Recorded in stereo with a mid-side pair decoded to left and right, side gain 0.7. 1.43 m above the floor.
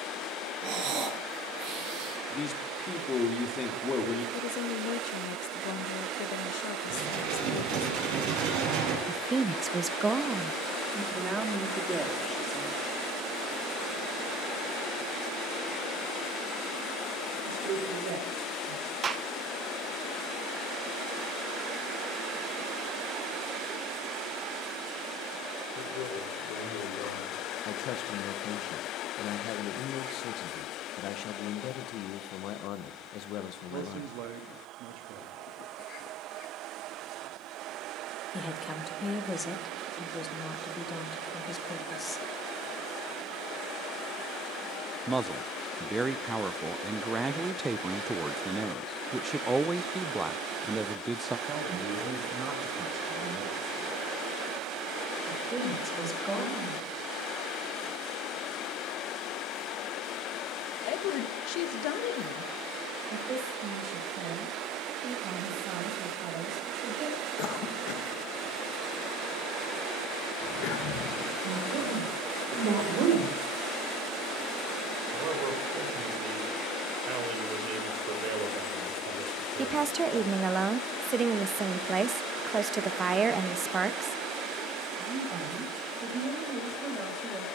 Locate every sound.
0.6 s breathing: 65° right, 7 m
2.3 s a man speaking: 35° left, 3 m
4.3 s a woman speaking: 70° left, 0.8 m
6.9 s dishes clattering: 65° right, 9 m
9.1 s a woman speaking: 15° right, 0.9 m
10.9 s a woman speaking: 15° right, 3 m
17.4 s a woman speaking: 70° right, 7.5 m
19.0 s a gunshot: 30° right, 1.0 m
25.8 s a man speaking: 70° left, 7 m
27.6 s a man speaking: 60° left, 1.6 m
33.7 s a man speaking: 65° right, 1.8 m
38.3 s a woman speaking: 15° left, 2 m
45.1 s a man speaking: 15° right, 0.6 m
51.5 s a man speaking: 30° right, 8.5 m
55.2 s a woman speaking: 10° right, 7 m
60.9 s a woman speaking: 65° left, 1.7 m
63.1 s a woman speaking: 55° right, 9 m
67.4 s a cough: 60° left, 2 m
71.4 s a woman speaking: 60° right, 4.5 m
75.1 s a man speaking: 50° right, 5.5 m
79.6 s a woman speaking: 25° right, 1.2 m
85.0 s a woman speaking: 40° right, 7.5 m